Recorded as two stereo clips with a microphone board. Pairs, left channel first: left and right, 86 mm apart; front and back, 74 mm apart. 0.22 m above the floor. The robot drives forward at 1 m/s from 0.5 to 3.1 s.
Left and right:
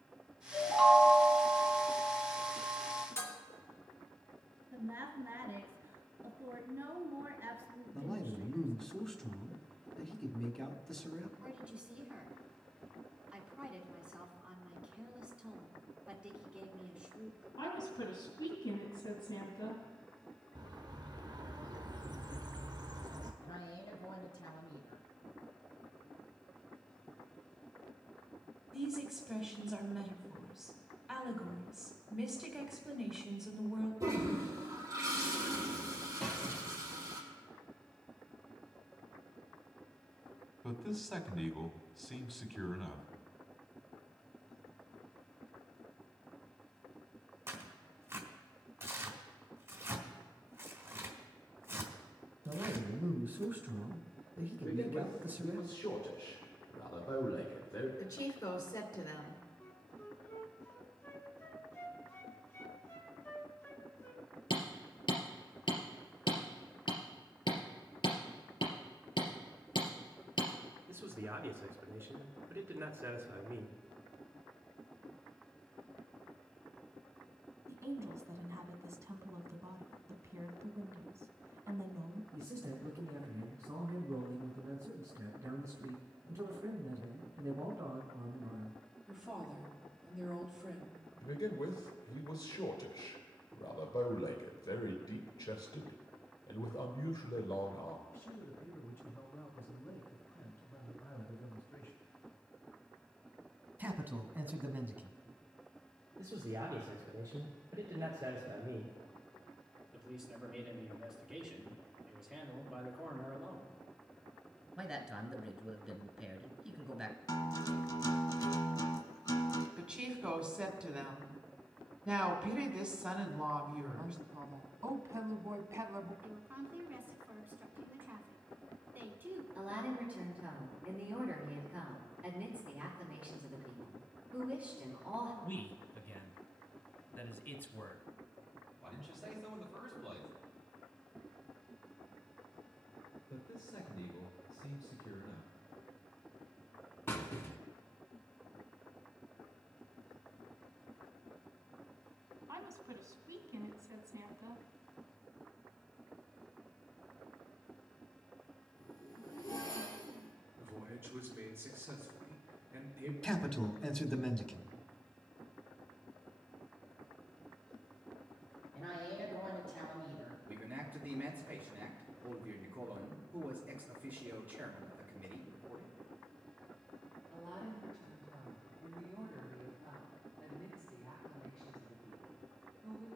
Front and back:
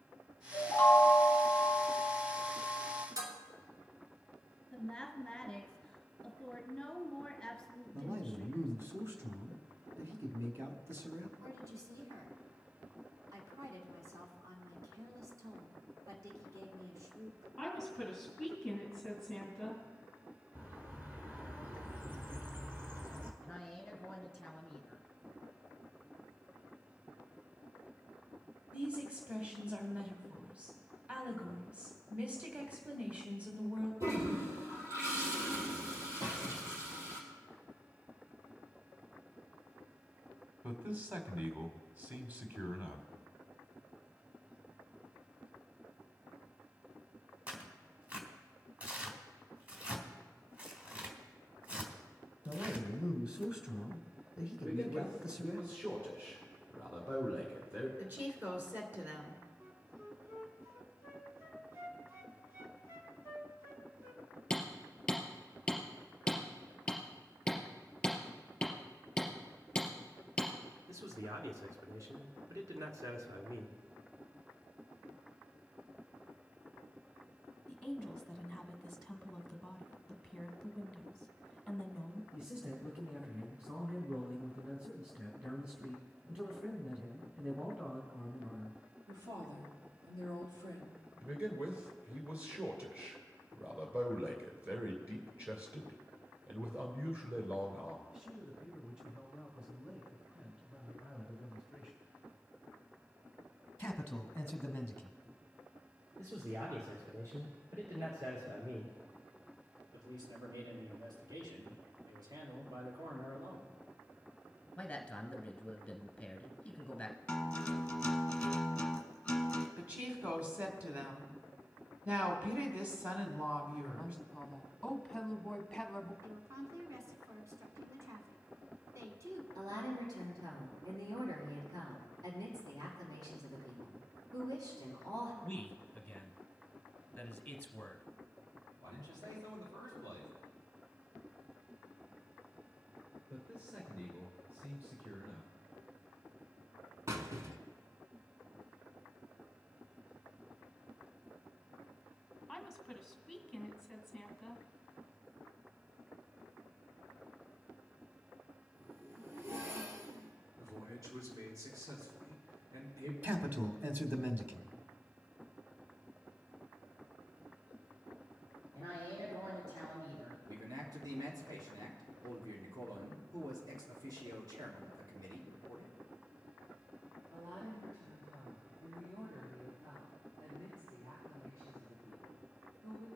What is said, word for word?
The mathematics afford no more absolute The light was moving so strong that he could make out the surroundings. Where did you see her? I prided myself on my careless tone, but Dickie gave me a shriek. I was put a squeak in it, said Santa. I ain't going to tell him either. These expressions are metaphors, allegories, mystic explanations of the world. But this second eagle seems secure enough. The lion moved so strong that he could make out the surroundings. He was shortish, rather bow-legged, though. The chief ghost said to them, This was the obvious explanation, but it did not satisfy me. The angels that inhabit this temple of the body appeared at the windows, and the gnome, the assistant looking after him, saw him rolling with an uncertain step down the street until a friend met him, and they walked on arm in arm. Your father and their old friend. To begin with, he was shortish, rather bow-legged, very deep-chested, and with unusually long arms. Sure, the paper which he held out was a lake of cramps around the island of demonstration. Capital, answered the mendicant. This was the obvious explanation, but it did not satisfy me. The police never made any investigation. It was handled by the coroner alone. By that time, the bridge would have been repaired. You can go back. The chief ghost said to them, Now, pity this son-in-law of yours. Oh, peddler boy, peddler boy. They were promptly arrested for obstructing the traffic. They, too. Aladdin returned home, in the order he had come, amidst the acclamations of the people, who wished him all... We, again. That is its word. Why didn't you say so in the first place? But this second eagle seems secure enough. I must put a squeak in it, said Santa. The voyage was made successfully, and able... Capital, answered the mendicant. And I ain't going to tell him either. We've enacted the Emancipation Act. Olivier Nicolon, who was ex officio chairman of the committee, reported. Aladdin returned home in the order he had found, amidst the acclamations of the people.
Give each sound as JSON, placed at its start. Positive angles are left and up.
{"t": 0.5, "sound": "a chime", "azimuth_deg": -10, "distance_m": 2.0}
{"t": 3.2, "sound": "dishes clattering", "azimuth_deg": 145, "distance_m": 2.0}
{"t": 4.7, "sound": "a woman speaking", "azimuth_deg": -70, "distance_m": 1.5}
{"t": 7.9, "sound": "a man speaking", "azimuth_deg": 165, "distance_m": 1.4}
{"t": 11.4, "sound": "a woman speaking", "azimuth_deg": -165, "distance_m": 2.5}
{"t": 17.6, "sound": "a woman speaking", "azimuth_deg": 95, "distance_m": 2.5}
{"t": 20.6, "sound": "a bird", "azimuth_deg": -120, "distance_m": 1.4}
{"t": 23.4, "sound": "a woman speaking", "azimuth_deg": 90, "distance_m": 3.0}
{"t": 28.7, "sound": "a woman speaking", "azimuth_deg": -170, "distance_m": 1.4}
{"t": 34.0, "sound": "a toilet flushing", "azimuth_deg": -140, "distance_m": 4.0}
{"t": 36.2, "sound": "a squeak", "azimuth_deg": 170, "distance_m": 3.5}
{"t": 40.6, "sound": "a man speaking", "azimuth_deg": 170, "distance_m": 1.0}
{"t": 47.5, "sound": "tearing paper", "azimuth_deg": -120, "distance_m": 1.4}
{"t": 52.5, "sound": "a man speaking", "azimuth_deg": -120, "distance_m": 1.1}
{"t": 54.6, "sound": "a man speaking", "azimuth_deg": 125, "distance_m": 2.5}
{"t": 58.0, "sound": "a woman speaking", "azimuth_deg": 120, "distance_m": 2.5}
{"t": 59.6, "sound": "a flute", "azimuth_deg": 140, "distance_m": 1.6}
{"t": 64.5, "sound": "hammering", "azimuth_deg": 80, "distance_m": 3.0}
{"t": 70.9, "sound": "a man speaking", "azimuth_deg": -145, "distance_m": 1.9}
{"t": 77.7, "sound": "a woman speaking", "azimuth_deg": -85, "distance_m": 1.5}
{"t": 82.3, "sound": "a man speaking", "azimuth_deg": -110, "distance_m": 1.5}
{"t": 89.1, "sound": "a woman speaking", "azimuth_deg": -175, "distance_m": 4.5}
{"t": 91.2, "sound": "a man speaking", "azimuth_deg": 110, "distance_m": 3.0}
{"t": 98.1, "sound": "a man speaking", "azimuth_deg": 115, "distance_m": 1.6}
{"t": 103.8, "sound": "a man speaking", "azimuth_deg": -70, "distance_m": 1.1}
{"t": 106.2, "sound": "a man speaking", "azimuth_deg": -140, "distance_m": 3.0}
{"t": 109.9, "sound": "a man speaking", "azimuth_deg": -175, "distance_m": 4.5}
{"t": 114.8, "sound": "a man speaking", "azimuth_deg": -25, "distance_m": 1.2}
{"t": 117.3, "sound": "a guitar", "azimuth_deg": 70, "distance_m": 1.0}
{"t": 119.8, "sound": "a woman speaking", "azimuth_deg": -150, "distance_m": 1.4}
{"t": 123.7, "sound": "a woman speaking", "azimuth_deg": -90, "distance_m": 1.5}
{"t": 126.2, "sound": "a woman speaking", "azimuth_deg": -150, "distance_m": 1.9}
{"t": 129.6, "sound": "a woman speaking", "azimuth_deg": -165, "distance_m": 4.0}
{"t": 135.4, "sound": "a man speaking", "azimuth_deg": 55, "distance_m": 1.2}
{"t": 138.8, "sound": "a man speaking", "azimuth_deg": 175, "distance_m": 5.0}
{"t": 143.3, "sound": "a man speaking", "azimuth_deg": 115, "distance_m": 3.0}
{"t": 147.1, "sound": "a squeak", "azimuth_deg": 145, "distance_m": 1.0}
{"t": 152.5, "sound": "a woman speaking", "azimuth_deg": -95, "distance_m": 1.7}
{"t": 158.8, "sound": "a zipper", "azimuth_deg": 130, "distance_m": 1.9}
{"t": 160.6, "sound": "a man speaking", "azimuth_deg": -150, "distance_m": 4.0}
{"t": 163.2, "sound": "a man speaking", "azimuth_deg": 155, "distance_m": 1.1}
{"t": 168.8, "sound": "a woman speaking", "azimuth_deg": 170, "distance_m": 4.0}
{"t": 170.5, "sound": "a man speaking", "azimuth_deg": -160, "distance_m": 3.5}
{"t": 177.3, "sound": "a woman speaking", "azimuth_deg": 165, "distance_m": 4.0}